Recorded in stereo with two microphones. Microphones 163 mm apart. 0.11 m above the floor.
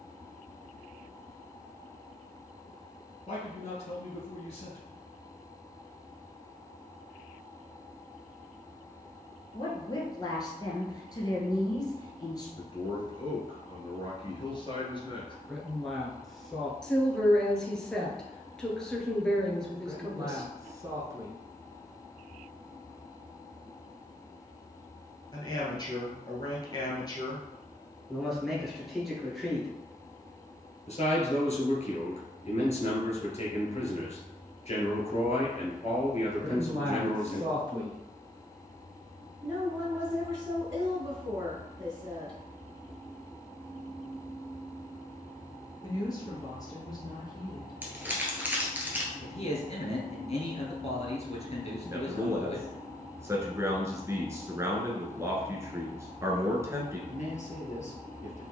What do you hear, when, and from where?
3.3 s a man speaking: 40° left (ahead or behind), 2.0 m
9.5 s a woman speaking: 25° left (ahead or behind), 1.5 m
12.6 s a man speaking: 35° left (ahead or behind), 1.6 m
15.5 s a man speaking: centre (ahead or behind), 1.4 m
16.8 s a woman speaking: 5° left (ahead or behind), 1.4 m
19.9 s a man speaking: 20° right (ahead or behind), 1.1 m
25.3 s a man speaking: 25° left (ahead or behind), 1.6 m
28.1 s a man speaking: centre (ahead or behind), 1.9 m
30.9 s a man speaking: 45° left (ahead or behind), 1.8 m
36.4 s a man speaking: 20° right (ahead or behind), 2 m
39.4 s a woman speaking: 25° right (ahead or behind), 1.5 m
45.8 s a woman speaking: 25° left (ahead or behind), 1.9 m
47.8 s crumpling: 10° right (ahead or behind), 1.2 m
49.2 s a man speaking: 45° left (ahead or behind), 1.5 m
51.8 s a man speaking: 20° right (ahead or behind), 1.1 m
57.1 s a man speaking: 50° left (ahead or behind), 1.8 m